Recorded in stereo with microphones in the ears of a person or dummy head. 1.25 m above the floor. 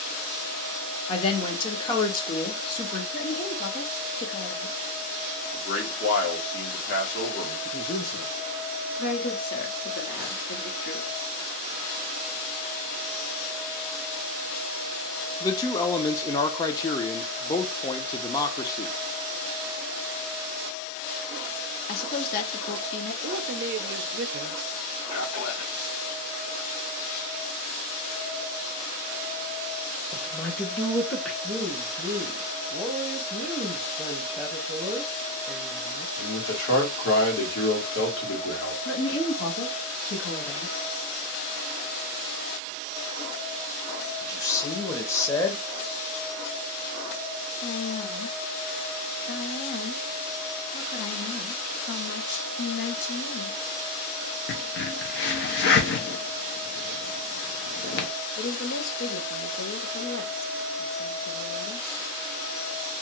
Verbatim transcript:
I then went to the colored school, super... Where did you go, Papa? To colored school. A great trial seemed to pass over me. Convincing. Very good, sir, said the man. Then withdrew. The two elements in our criterion both point to democracy. I suppose that's what both came at. What the name is with him? Athletics. What to do with the news? News. Glorious news, friend caterpillar. And with a sharp cry, the hero fell to the ground. Let me in, Papa. He called out. Did you see what it said? Diane. Diane. How could I know how much you meant to me? It is the most dignified thing to come last, he said to Miranda.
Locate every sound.
1.1 s a woman speaking: 25° left (ahead or behind), 0.7 m
3.1 s a woman speaking: 35° left (ahead or behind), 0.6 m
5.5 s a man speaking: 55° left (ahead or behind), 1.5 m
7.7 s a man speaking: 15° left (ahead or behind), 0.9 m
9.0 s a woman speaking: 55° left (ahead or behind), 1.0 m
15.4 s a man speaking: 25° left (ahead or behind), 0.6 m
21.9 s a woman speaking: 55° left (ahead or behind), 0.7 m
23.2 s a man speaking: 60° right (ahead or behind), 0.5 m
25.1 s a man speaking: 70° left (ahead or behind), 2.0 m
30.1 s a woman speaking: 5° left (ahead or behind), 0.7 m
31.4 s a woman speaking: 5° right (ahead or behind), 0.9 m
36.2 s a man speaking: 65° left (ahead or behind), 1.6 m
38.9 s a woman speaking: 80° left, 1.5 m
44.2 s a man speaking: 20° left (ahead or behind), 0.8 m
47.6 s a woman speaking: 65° left (ahead or behind), 0.8 m
54.5 s a crack: 55° left (ahead or behind), 0.6 m
58.4 s a woman speaking: 70° left (ahead or behind), 0.8 m